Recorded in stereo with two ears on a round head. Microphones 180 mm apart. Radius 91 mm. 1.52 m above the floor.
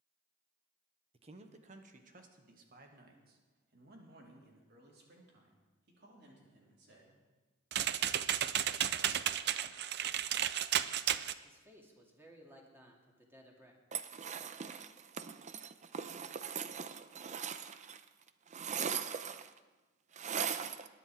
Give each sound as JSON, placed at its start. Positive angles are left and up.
{"t": 1.1, "sound": "a man speaking", "side_deg": -30, "distance_m": 1.0}
{"t": 7.7, "sound": "typing on a keyboard", "side_deg": -55, "distance_m": 0.5}
{"t": 11.4, "sound": "a man speaking", "side_deg": -10, "distance_m": 2.5}
{"t": 13.9, "sound": "dishes clattering", "side_deg": -35, "distance_m": 0.6}